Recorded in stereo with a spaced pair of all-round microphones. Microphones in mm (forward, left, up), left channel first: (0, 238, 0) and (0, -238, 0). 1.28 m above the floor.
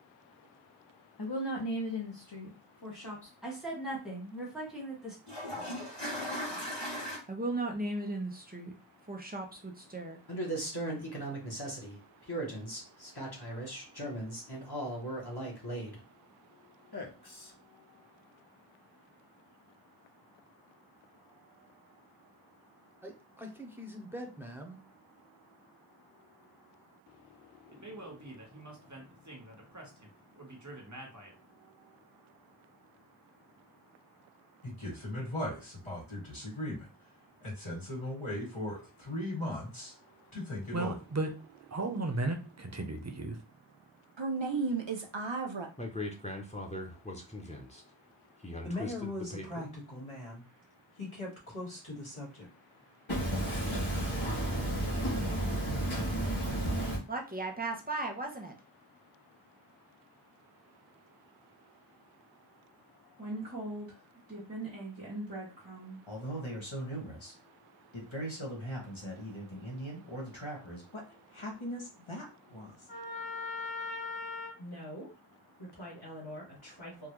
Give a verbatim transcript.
I will not name it in the street, for shops... I said nothing, reflecting that this... I will not name it in the street, for shops would stare. Under this stern economic necessity, Puritans, Scotch-Irish, Germans, and all were alike laid. X. I, I think he's in bed, ma'am. It may well be that he must vent the thing that oppressed him, or be driven mad by it. He gives them advice about their disagreement, and sends them away for three months to think it over. Well, but hold on a minute, continued the youth. Her name is Ivra. My great-grandfather was convinced. He untwisted the mayor was the paper. A practical man. He kept close to the subject. Lucky I passed by, wasn't it? When cold, dip in egg and breadcrumb. Although they are so numerous, it very seldom happens that either the Indian or the trappers... What happiness that was. No, replied Eleanor, a trifle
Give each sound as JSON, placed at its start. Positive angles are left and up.
{"t": 1.2, "sound": "a woman speaking", "side_deg": 50, "distance_m": 0.6}
{"t": 3.4, "sound": "a woman speaking", "side_deg": 0, "distance_m": 1.4}
{"t": 5.3, "sound": "a toilet flushing", "side_deg": 60, "distance_m": 1.9}
{"t": 7.3, "sound": "a woman speaking", "side_deg": -20, "distance_m": 0.6}
{"t": 10.3, "sound": "a man speaking", "side_deg": 55, "distance_m": 1.1}
{"t": 16.9, "sound": "a man speaking", "side_deg": 50, "distance_m": 0.9}
{"t": 23.0, "sound": "a man speaking", "side_deg": -5, "distance_m": 0.6}
{"t": 27.7, "sound": "a man speaking", "side_deg": -35, "distance_m": 1.1}
{"t": 34.6, "sound": "a man speaking", "side_deg": 85, "distance_m": 1.9}
{"t": 40.7, "sound": "a man speaking", "side_deg": -35, "distance_m": 0.5}
{"t": 44.2, "sound": "a woman speaking", "side_deg": -65, "distance_m": 0.7}
{"t": 45.8, "sound": "a man speaking", "side_deg": 15, "distance_m": 0.6}
{"t": 48.6, "sound": "a woman speaking", "side_deg": 90, "distance_m": 1.8}
{"t": 53.1, "sound": "hammering", "side_deg": 70, "distance_m": 1.3}
{"t": 57.1, "sound": "a woman speaking", "side_deg": -20, "distance_m": 0.6}
{"t": 63.2, "sound": "a woman speaking", "side_deg": -30, "distance_m": 1.1}
{"t": 66.1, "sound": "a man speaking", "side_deg": 70, "distance_m": 1.4}
{"t": 70.9, "sound": "a woman speaking", "side_deg": 85, "distance_m": 0.9}
{"t": 72.9, "sound": "a trumpet", "side_deg": 65, "distance_m": 2.5}
{"t": 74.6, "sound": "a woman speaking", "side_deg": 65, "distance_m": 1.2}